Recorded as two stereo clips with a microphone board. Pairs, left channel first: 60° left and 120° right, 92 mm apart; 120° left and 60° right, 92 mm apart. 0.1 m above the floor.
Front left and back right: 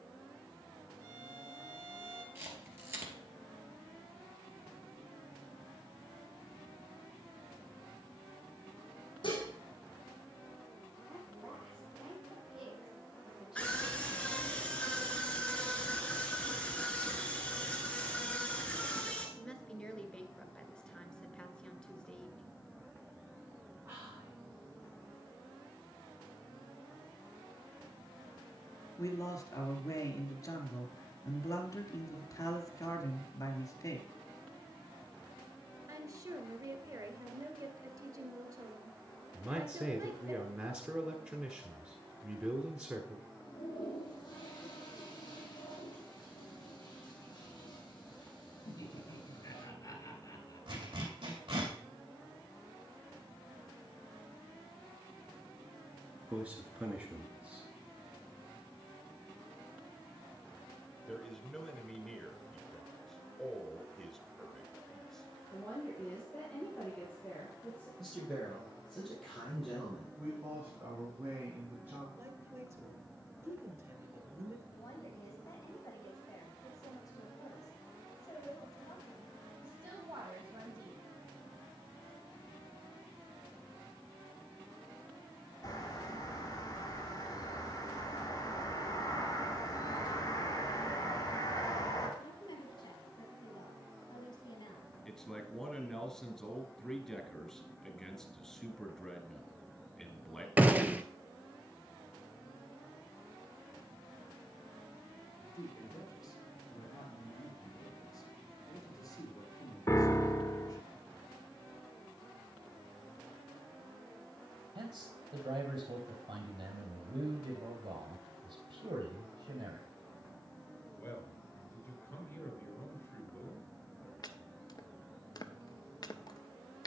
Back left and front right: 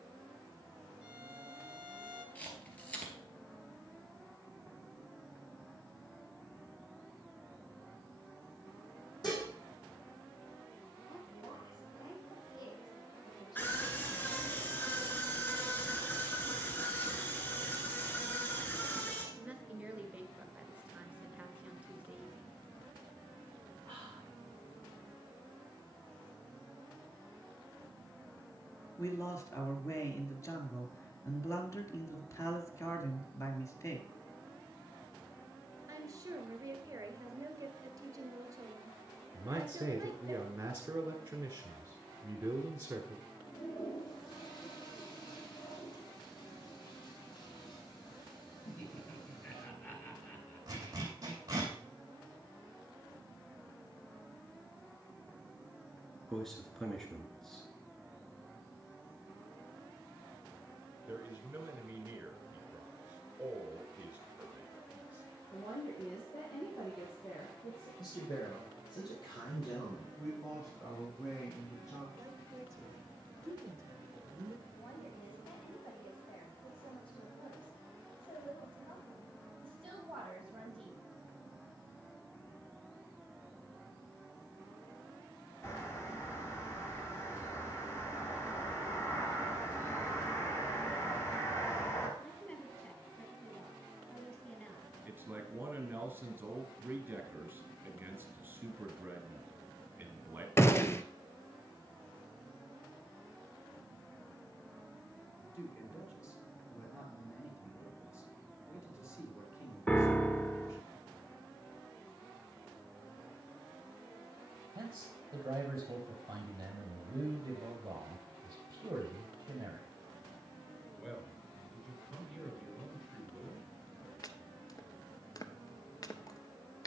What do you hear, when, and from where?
1.0 s a violin: 115° right, 1.8 m
2.4 s a camera shutter: 170° right, 2.5 m
9.2 s dishes clattering: 85° left, 3.5 m
11.1 s a woman speaking: 160° left, 4 m
13.6 s a scream: 110° left, 1.3 m
19.4 s a woman speaking: 10° right, 1.1 m
23.9 s whispering: straight behind, 6 m
29.0 s a man speaking: 85° left, 1.7 m
35.9 s a woman speaking: 90° right, 1.5 m
39.3 s a man speaking: 75° right, 1.1 m
43.4 s a toilet flushing: 95° left, 4 m
48.6 s laughter: 70° left, 2 m
50.7 s a zipper: 110° right, 2.5 m
56.3 s a man speaking: 160° right, 1.3 m
61.1 s a man speaking: 25° right, 1.2 m
65.5 s a woman speaking: 135° left, 4 m
68.0 s a man speaking: 150° left, 3.5 m
70.2 s a man speaking: 170° left, 4 m
72.2 s a woman speaking: 90° right, 1.7 m
74.7 s a woman speaking: 110° left, 5 m
79.6 s a woman speaking: 160° right, 3 m
85.6 s a bird: 75° left, 2 m
92.2 s a woman speaking: 55° left, 2.5 m
95.0 s a man speaking: 20° right, 1.4 m
100.6 s a gunshot: 175° left, 0.6 m
105.4 s a man speaking: 80° left, 2.5 m
109.9 s a piano: 55° left, 0.5 m
114.8 s a man speaking: 110° right, 3 m
121.0 s a man speaking: 40° left, 1.6 m
124.2 s chopping: 90° left, 0.6 m